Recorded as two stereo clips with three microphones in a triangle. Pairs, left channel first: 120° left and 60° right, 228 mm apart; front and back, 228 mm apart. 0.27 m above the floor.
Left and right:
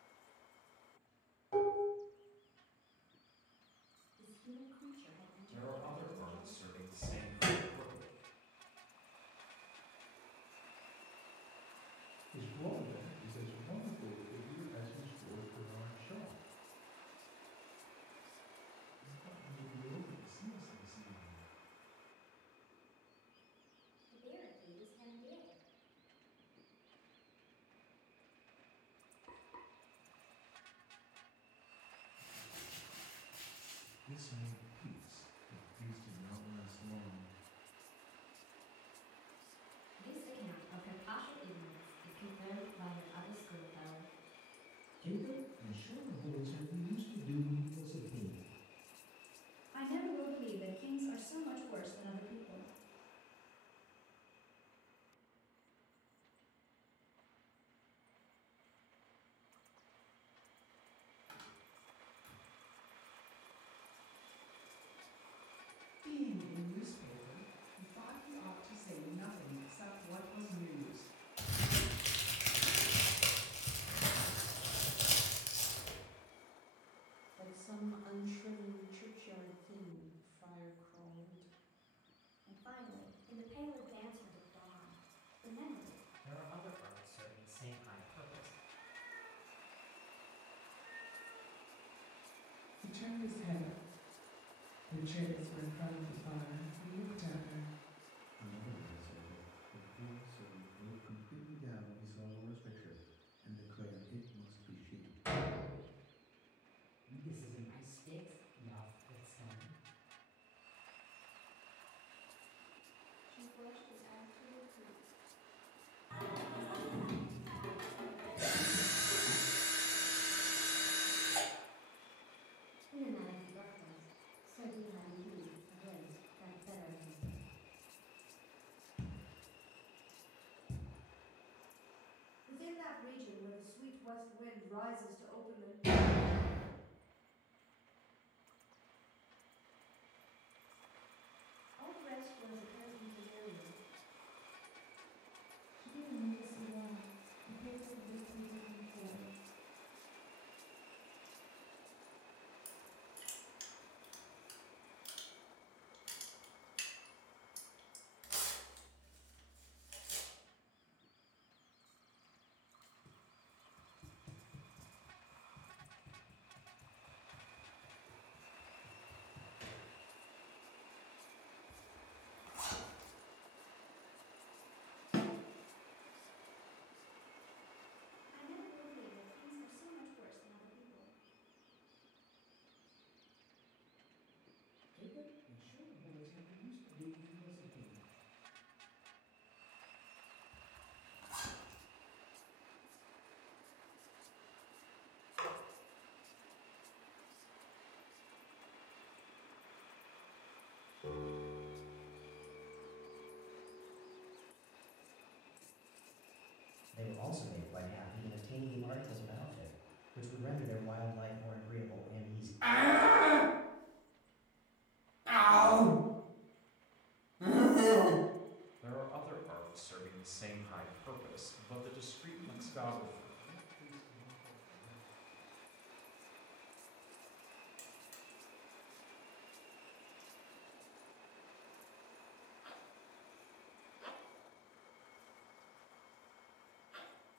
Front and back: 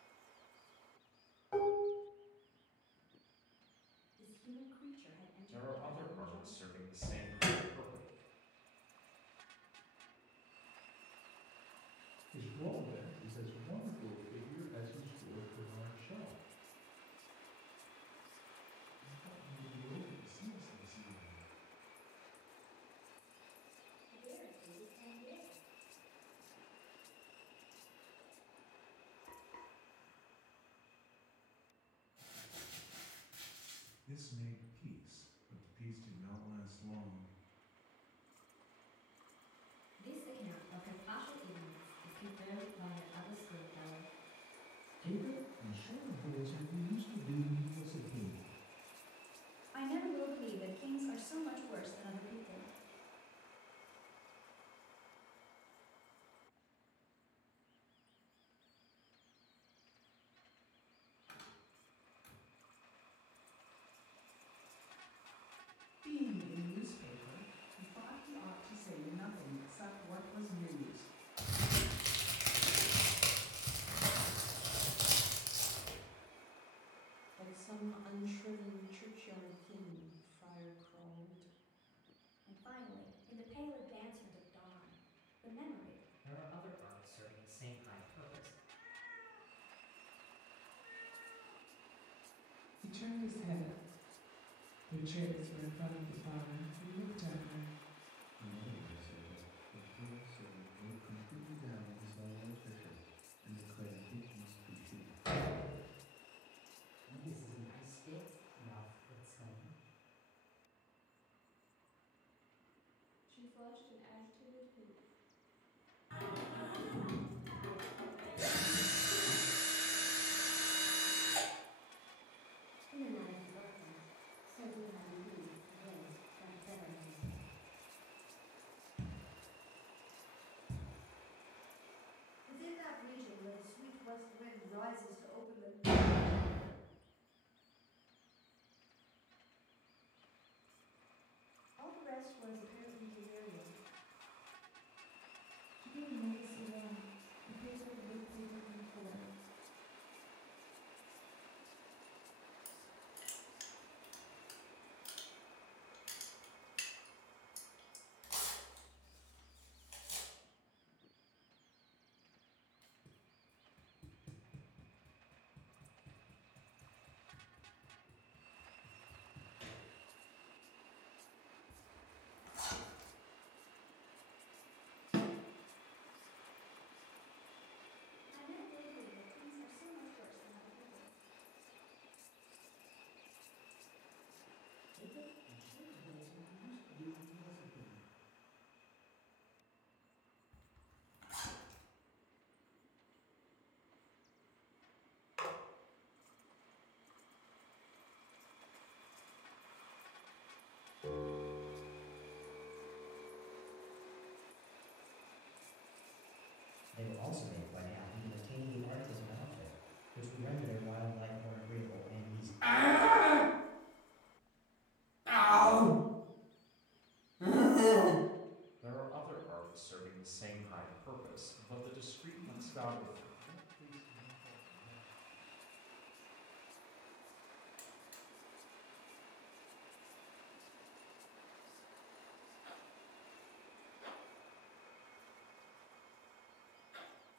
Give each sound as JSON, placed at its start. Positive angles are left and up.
{"t": 1.5, "sound": "dishes clattering", "azimuth_deg": 80, "distance_m": 0.9}
{"t": 4.2, "sound": "a woman speaking", "azimuth_deg": -25, "distance_m": 1.0}
{"t": 5.5, "sound": "a man speaking", "azimuth_deg": 95, "distance_m": 1.9}
{"t": 7.0, "sound": "an alarm", "azimuth_deg": 95, "distance_m": 1.7}
{"t": 12.3, "sound": "a man speaking", "azimuth_deg": 170, "distance_m": 1.0}
{"t": 19.0, "sound": "a man speaking", "azimuth_deg": 95, "distance_m": 1.7}
{"t": 24.1, "sound": "a woman speaking", "azimuth_deg": 60, "distance_m": 1.4}
{"t": 29.3, "sound": "frying", "azimuth_deg": 55, "distance_m": 0.7}
{"t": 32.2, "sound": "crumpling", "azimuth_deg": 125, "distance_m": 0.8}
{"t": 34.1, "sound": "a man speaking", "azimuth_deg": 140, "distance_m": 2.0}
{"t": 40.0, "sound": "a woman speaking", "azimuth_deg": 35, "distance_m": 1.9}
{"t": 45.0, "sound": "a man speaking", "azimuth_deg": 100, "distance_m": 1.8}
{"t": 49.7, "sound": "a woman speaking", "azimuth_deg": 85, "distance_m": 1.2}
{"t": 61.3, "sound": "a cupboard door", "azimuth_deg": -5, "distance_m": 0.7}
{"t": 66.0, "sound": "a woman speaking", "azimuth_deg": 105, "distance_m": 1.8}
{"t": 71.4, "sound": "a crack", "azimuth_deg": 120, "distance_m": 0.5}
{"t": 77.4, "sound": "a woman speaking", "azimuth_deg": -95, "distance_m": 0.9}
{"t": 82.5, "sound": "a woman speaking", "azimuth_deg": -35, "distance_m": 1.1}
{"t": 86.2, "sound": "a man speaking", "azimuth_deg": 20, "distance_m": 1.5}
{"t": 88.6, "sound": "a cat meowing", "azimuth_deg": -25, "distance_m": 0.6}
{"t": 92.8, "sound": "a woman speaking", "azimuth_deg": 180, "distance_m": 1.0}
{"t": 98.4, "sound": "a man speaking", "azimuth_deg": 125, "distance_m": 1.4}
{"t": 105.2, "sound": "a door slam", "azimuth_deg": 50, "distance_m": 0.6}
{"t": 107.1, "sound": "a man speaking", "azimuth_deg": -75, "distance_m": 1.0}
{"t": 113.3, "sound": "a woman speaking", "azimuth_deg": 75, "distance_m": 1.3}
{"t": 116.1, "sound": "singing", "azimuth_deg": 10, "distance_m": 1.0}
{"t": 118.4, "sound": "a drill", "azimuth_deg": 60, "distance_m": 0.8}
{"t": 122.9, "sound": "a woman speaking", "azimuth_deg": -110, "distance_m": 0.9}
{"t": 127.2, "sound": "a thud", "azimuth_deg": 175, "distance_m": 0.7}
{"t": 132.5, "sound": "a woman speaking", "azimuth_deg": -175, "distance_m": 2.0}
{"t": 135.8, "sound": "a door slam", "azimuth_deg": 175, "distance_m": 2.0}
{"t": 141.8, "sound": "a woman speaking", "azimuth_deg": -65, "distance_m": 1.3}
{"t": 145.8, "sound": "a woman speaking", "azimuth_deg": 150, "distance_m": 2.0}
{"t": 152.7, "sound": "crushing", "azimuth_deg": 0, "distance_m": 0.9}
{"t": 158.2, "sound": "tearing paper", "azimuth_deg": -55, "distance_m": 1.0}
{"t": 162.8, "sound": "tape being pulled", "azimuth_deg": 85, "distance_m": 1.2}
{"t": 169.6, "sound": "a gunshot", "azimuth_deg": -120, "distance_m": 0.9}
{"t": 171.7, "sound": "a zipper", "azimuth_deg": 35, "distance_m": 1.3}
{"t": 175.1, "sound": "a snare drum", "azimuth_deg": 145, "distance_m": 0.6}
{"t": 178.3, "sound": "a woman speaking", "azimuth_deg": 165, "distance_m": 1.8}
{"t": 184.9, "sound": "a man speaking", "azimuth_deg": -145, "distance_m": 1.1}
{"t": 190.5, "sound": "a zipper", "azimuth_deg": 5, "distance_m": 1.2}
{"t": 195.4, "sound": "a splash", "azimuth_deg": -90, "distance_m": 0.8}
{"t": 201.0, "sound": "a piano", "azimuth_deg": 80, "distance_m": 1.1}
{"t": 206.9, "sound": "a man speaking", "azimuth_deg": 175, "distance_m": 1.0}
{"t": 212.6, "sound": "a shout", "azimuth_deg": -30, "distance_m": 1.0}
{"t": 218.8, "sound": "a man speaking", "azimuth_deg": -150, "distance_m": 0.9}
{"t": 222.2, "sound": "a man speaking", "azimuth_deg": 160, "distance_m": 1.0}
{"t": 227.8, "sound": "a buzzer", "azimuth_deg": 95, "distance_m": 0.8}
{"t": 232.6, "sound": "a zipper", "azimuth_deg": -145, "distance_m": 0.9}